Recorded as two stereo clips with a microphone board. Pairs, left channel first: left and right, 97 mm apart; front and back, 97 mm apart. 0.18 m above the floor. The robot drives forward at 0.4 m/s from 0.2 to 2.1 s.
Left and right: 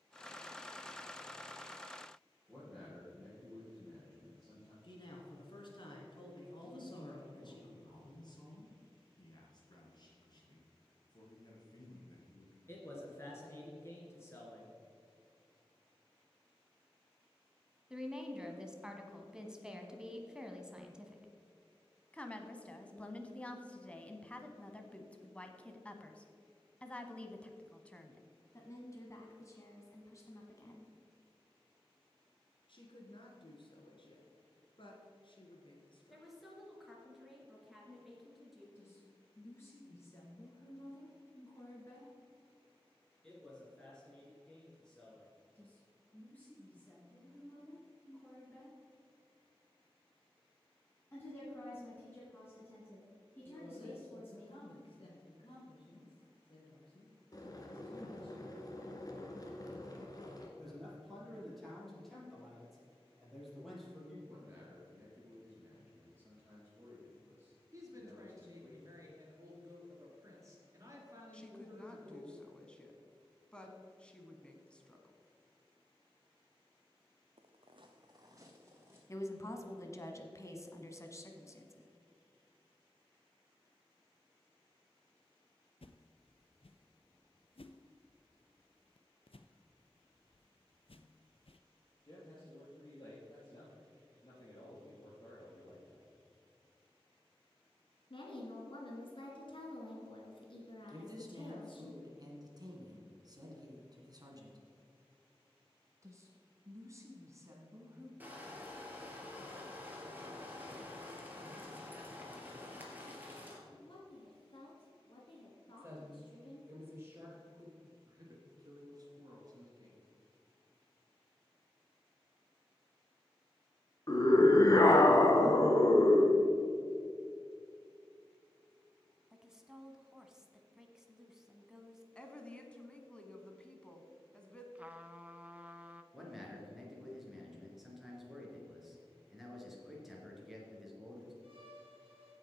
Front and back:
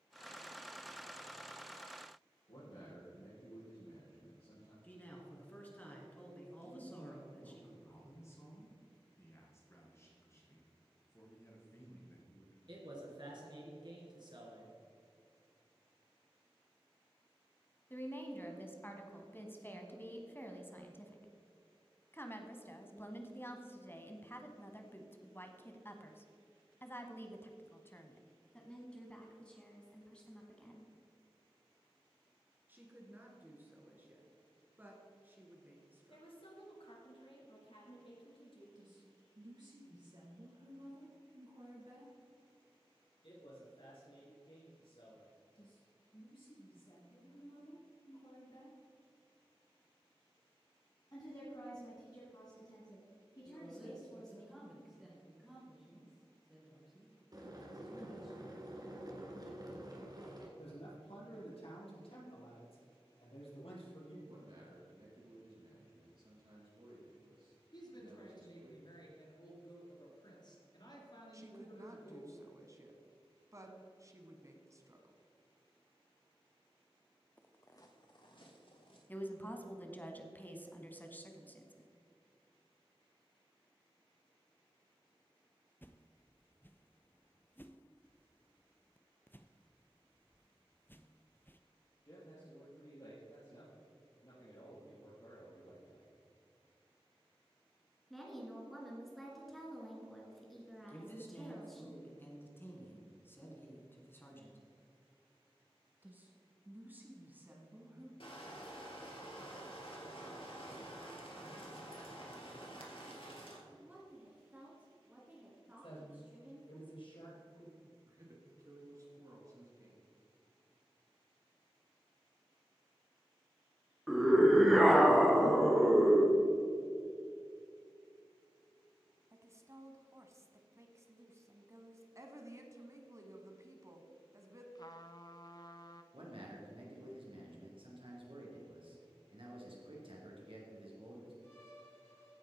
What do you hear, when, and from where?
2.5 s a man speaking: 5° right, 4 m
4.8 s a man speaking: 70° left, 2.5 m
6.6 s a man speaking: 55° left, 3 m
12.7 s a man speaking: 150° left, 3 m
17.9 s a woman speaking: 20° right, 1.3 m
22.1 s a woman speaking: 30° left, 1.0 m
28.5 s a woman speaking: 70° left, 1.2 m
32.7 s a woman speaking: 110° left, 2.5 m
36.1 s a woman speaking: straight ahead, 2.5 m
38.8 s a woman speaking: 150° left, 2.5 m
43.2 s a man speaking: 10° left, 3.5 m
45.5 s a woman speaking: 20° left, 3 m
51.1 s a woman speaking: 30° left, 2.5 m
53.5 s a woman speaking: 90° left, 2.5 m
57.3 s boiling: 135° left, 1.6 m
60.6 s a man speaking: straight ahead, 4.5 m
64.2 s a man speaking: 155° right, 4 m
67.7 s a woman speaking: 35° right, 3 m
71.3 s a woman speaking: 160° left, 1.3 m
77.4 s footsteps: 75° right, 1.1 m; by 79.0 s 25° right, 3 m
79.1 s a woman speaking: 60° left, 1.2 m
85.8 s a whoosh: 70° left, 0.6 m
92.0 s a man speaking: 45° left, 3.5 m
98.1 s a woman speaking: 90° left, 2.5 m
100.9 s a man speaking: 60° right, 2 m
106.0 s a woman speaking: 125° right, 1.3 m
108.2 s crushing: 20° right, 2.5 m
113.7 s a woman speaking: 110° left, 2 m
115.8 s a woman speaking: 25° right, 4.5 m
118.0 s a man speaking: 135° right, 3 m
124.1 s a scream: 90° left, 1.4 m
129.3 s a woman speaking: 170° right, 1.1 m
132.2 s a woman speaking: 160° left, 1.1 m
134.8 s a trumpet: 20° right, 0.5 m
136.1 s a man speaking: straight behind, 3 m
141.4 s a violin: 65° right, 2.5 m